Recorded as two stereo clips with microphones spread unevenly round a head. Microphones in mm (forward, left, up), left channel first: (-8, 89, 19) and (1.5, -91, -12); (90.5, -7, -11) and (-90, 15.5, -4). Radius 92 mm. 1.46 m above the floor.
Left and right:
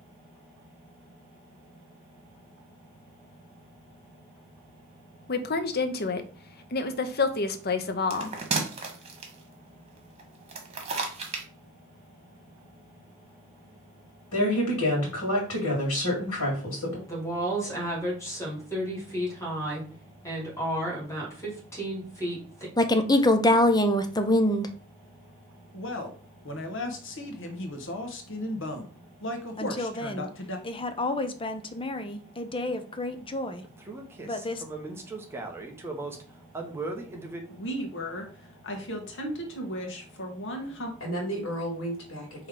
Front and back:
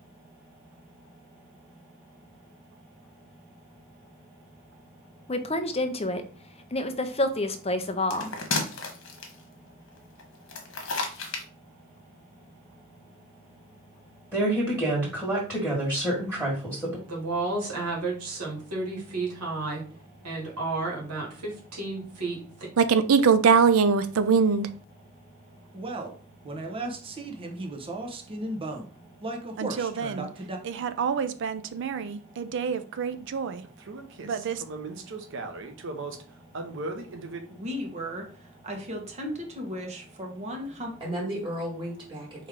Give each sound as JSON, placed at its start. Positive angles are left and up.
{"t": 5.3, "sound": "a woman speaking", "azimuth_deg": 50, "distance_m": 0.6}
{"t": 8.1, "sound": "a bell", "azimuth_deg": -25, "distance_m": 1.0}
{"t": 14.3, "sound": "a woman speaking", "azimuth_deg": 85, "distance_m": 1.8}
{"t": 17.1, "sound": "a woman speaking", "azimuth_deg": 170, "distance_m": 2.5}
{"t": 22.8, "sound": "a woman speaking", "azimuth_deg": 165, "distance_m": 0.5}
{"t": 25.7, "sound": "a man speaking", "azimuth_deg": 110, "distance_m": 1.0}
{"t": 29.6, "sound": "a woman speaking", "azimuth_deg": 155, "distance_m": 0.5}
{"t": 33.6, "sound": "a man speaking", "azimuth_deg": -160, "distance_m": 1.0}
{"t": 37.5, "sound": "a woman speaking", "azimuth_deg": 115, "distance_m": 1.3}
{"t": 41.0, "sound": "a woman speaking", "azimuth_deg": 100, "distance_m": 1.9}